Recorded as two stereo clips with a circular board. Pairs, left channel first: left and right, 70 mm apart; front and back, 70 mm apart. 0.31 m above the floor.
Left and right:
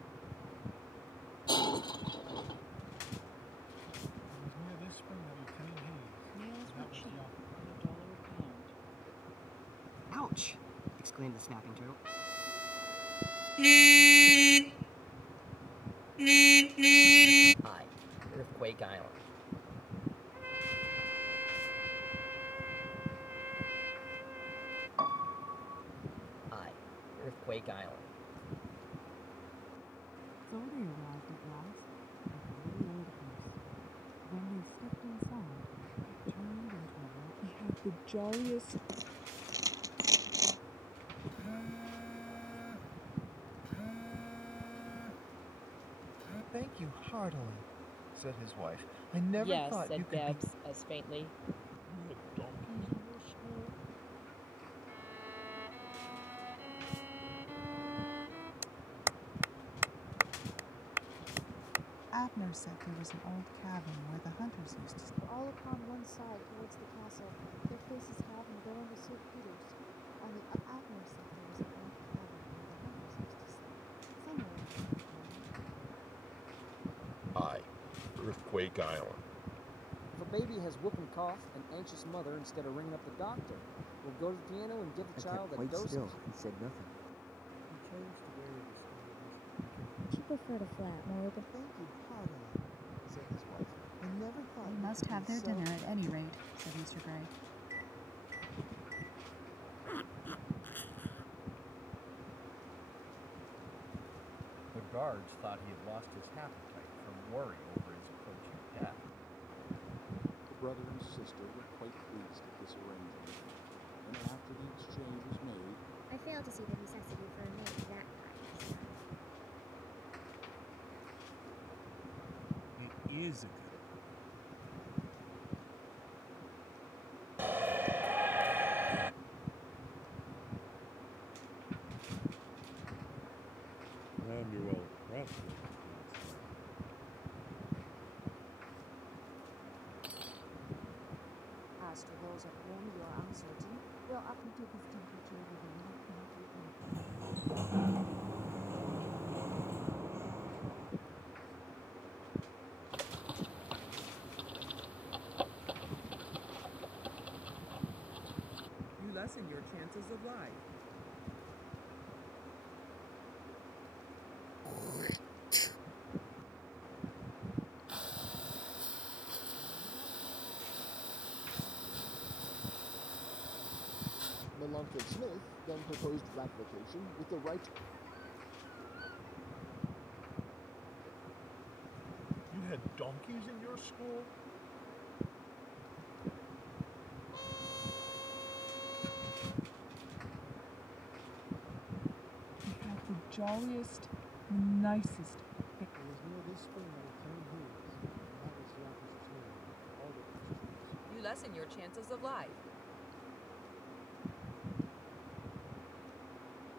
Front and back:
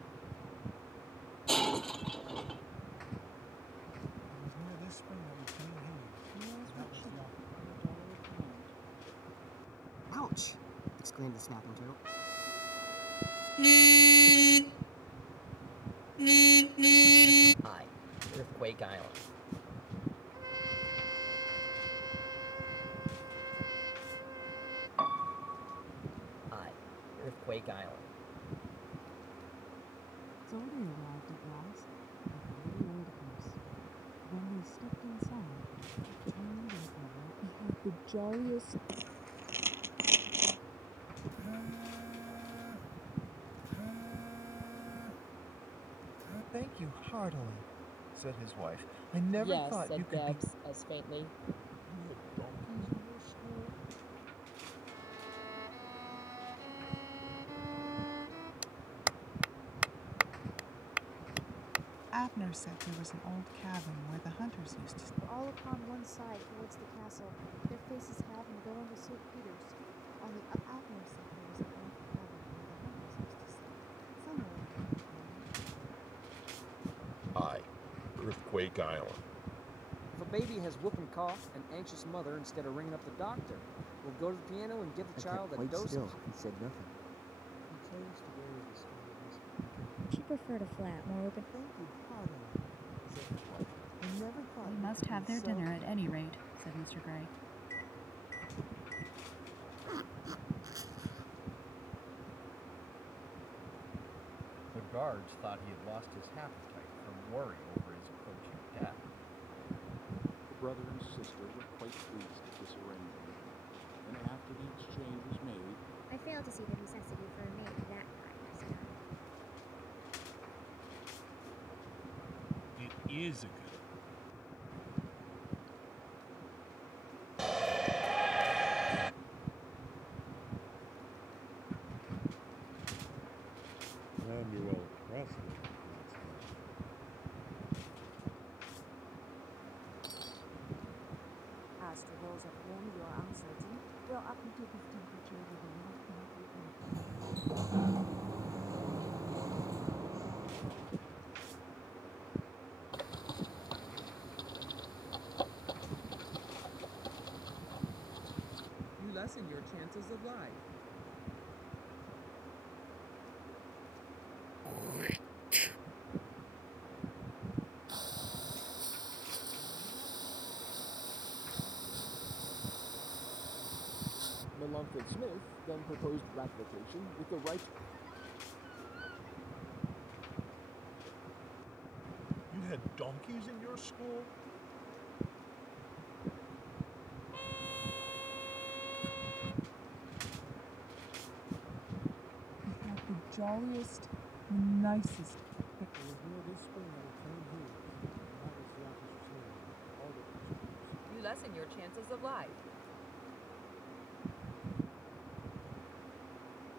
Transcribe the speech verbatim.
Ouch! Exclaimed the snapping turtle. I, Earthquake Island. I, Earthquake Island. Zoldy arrived at last at the little old house. When they stepped inside, it turned over. He had the jolliest. Thank you heartily, said his wife. I never yes, thought you could Debs, be... as faintly. Abner said there was an old cabin where the hunters used to... All upon one side towards the castle, their faces have and go into Saint Peter's. On the Abner said there was an old cabin where the hunters used to stay. Somewhere in the I, Earthquake Island. If a baby has whooping cough, an anxious mother, instead of ringing up the doctor, will go to the piano and give the I child a dose. I kept quite still and said nothing. He chose to bury the stories. She preferred a flat, more open. Thank you heartily, said his wife. I never thought. They must have their so dinner at any rate, said Mister Gray. The guards thought he had lost his appetite from worry over his approaching death. The brother and sister were quite pleased with this arrangement, and after the exchange was made... I fail to see the necessity for a maid of that kind, said I. It is a good... Lemuel Presley. As to those of whom you are uncertain, will up into this temperature within one hundred You lessen your chances of life. Malunkin Smith then proposed ratification with the right... You had donkeys in your school? He had the jolliest, nicest... It was near this spring that it came here. That was the opposite spring. All the questions. You lessen your chances of life.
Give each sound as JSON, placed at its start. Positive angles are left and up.
{"t": 1.5, "sound": "breaking glass", "azimuth_deg": 85}
{"t": 4.3, "sound": "a man speaking", "azimuth_deg": 150}
{"t": 6.3, "sound": "a woman speaking", "azimuth_deg": 175}
{"t": 10.1, "sound": "a man speaking", "azimuth_deg": -15}
{"t": 12.0, "sound": "a trumpet", "azimuth_deg": -140}
{"t": 13.6, "sound": "a car horn", "azimuth_deg": -5}
{"t": 17.6, "sound": "a man speaking", "azimuth_deg": -130}
{"t": 20.3, "sound": "a trumpet", "azimuth_deg": -155}
{"t": 25.0, "sound": "a piano", "azimuth_deg": -115}
{"t": 26.5, "sound": "a man speaking", "azimuth_deg": 150}
{"t": 30.5, "sound": "a woman speaking", "azimuth_deg": 30}
{"t": 37.4, "sound": "a woman speaking", "azimuth_deg": 170}
{"t": 38.9, "sound": "a rattle", "azimuth_deg": -125}
{"t": 41.3, "sound": "a phone buzzing", "azimuth_deg": 165}
{"t": 46.5, "sound": "a man speaking", "azimuth_deg": -135}
{"t": 49.4, "sound": "a woman speaking", "azimuth_deg": 15}
{"t": 51.9, "sound": "a man speaking", "azimuth_deg": -165}
{"t": 54.9, "sound": "a violin", "azimuth_deg": -150}
{"t": 58.6, "sound": "a clap", "azimuth_deg": -120}
{"t": 62.1, "sound": "a woman speaking", "azimuth_deg": 90}
{"t": 65.2, "sound": "a woman speaking", "azimuth_deg": 95}
{"t": 70.7, "sound": "a woman speaking", "azimuth_deg": -130}
{"t": 77.3, "sound": "a man speaking", "azimuth_deg": -130}
{"t": 80.1, "sound": "a man speaking", "azimuth_deg": 85}
{"t": 85.2, "sound": "a man speaking", "azimuth_deg": -135}
{"t": 87.7, "sound": "a man speaking", "azimuth_deg": -30}
{"t": 90.1, "sound": "a woman speaking", "azimuth_deg": 95}
{"t": 91.5, "sound": "a man speaking", "azimuth_deg": 55}
{"t": 94.6, "sound": "a woman speaking", "azimuth_deg": -60}
{"t": 97.7, "sound": "a microwave", "azimuth_deg": -45}
{"t": 99.8, "sound": "a zipper", "azimuth_deg": 150}
{"t": 104.7, "sound": "a man speaking", "azimuth_deg": -130}
{"t": 110.5, "sound": "a man speaking", "azimuth_deg": 70}
{"t": 116.1, "sound": "a woman speaking", "azimuth_deg": -50}
{"t": 122.8, "sound": "a man speaking", "azimuth_deg": -80}
{"t": 127.4, "sound": "a shout", "azimuth_deg": -100}
{"t": 134.2, "sound": "a man speaking", "azimuth_deg": 140}
{"t": 140.0, "sound": "cutlery clinking", "azimuth_deg": -20}
{"t": 141.8, "sound": "a woman speaking", "azimuth_deg": -120}
{"t": 144.4, "sound": "a woman speaking", "azimuth_deg": 75}
{"t": 146.8, "sound": "a sliding door", "azimuth_deg": -140}
{"t": 152.9, "sound": "a bird", "azimuth_deg": -20}
{"t": 159.0, "sound": "a woman speaking", "azimuth_deg": -140}
{"t": 164.7, "sound": "throat clearing", "azimuth_deg": 110}
{"t": 167.9, "sound": "breathing", "azimuth_deg": -165}
{"t": 174.6, "sound": "a man speaking", "azimuth_deg": 65}
{"t": 177.8, "sound": "a squeak", "azimuth_deg": -105}
{"t": 182.5, "sound": "a man speaking", "azimuth_deg": 65}
{"t": 187.3, "sound": "a trumpet", "azimuth_deg": 65}
{"t": 192.7, "sound": "a woman speaking", "azimuth_deg": 165}
{"t": 196.0, "sound": "a man speaking", "azimuth_deg": -55}
{"t": 201.1, "sound": "a woman speaking", "azimuth_deg": -175}